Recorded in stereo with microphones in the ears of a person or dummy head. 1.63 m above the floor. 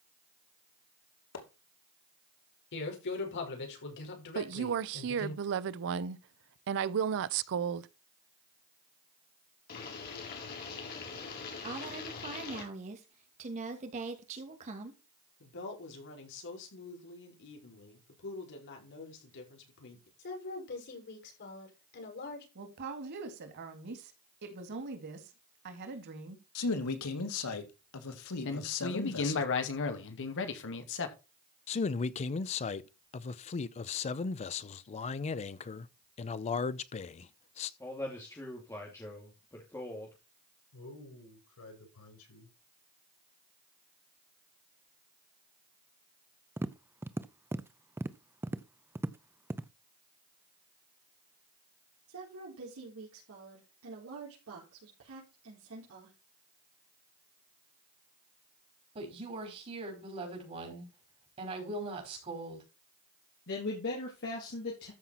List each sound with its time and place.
1.3 s a splash: 75° left (ahead or behind), 2.5 m
2.7 s a man speaking: 65° left (ahead or behind), 5.5 m
4.3 s a woman speaking: 65° right (ahead or behind), 0.8 m
9.7 s boiling: 50° left (ahead or behind), 4 m
11.6 s a woman speaking: 40° right (ahead or behind), 2.5 m
15.4 s a woman speaking: 65° left (ahead or behind), 4.5 m
20.2 s a woman speaking: 55° left (ahead or behind), 7 m
22.6 s a woman speaking: 55° right (ahead or behind), 2.5 m
26.6 s a man speaking: 80° left, 2 m
28.4 s a man speaking: 65° left (ahead or behind), 2.5 m
31.7 s a man speaking: 30° left (ahead or behind), 0.8 m
37.8 s a man speaking: 15° left (ahead or behind), 2.5 m
40.7 s a man speaking: 80° left, 6.5 m
46.6 s tapping: 10° right (ahead or behind), 0.6 m
52.1 s a woman speaking: 80° right, 4.5 m
59.0 s a woman speaking: 35° right (ahead or behind), 5 m
63.5 s a man speaking: 55° left (ahead or behind), 3.5 m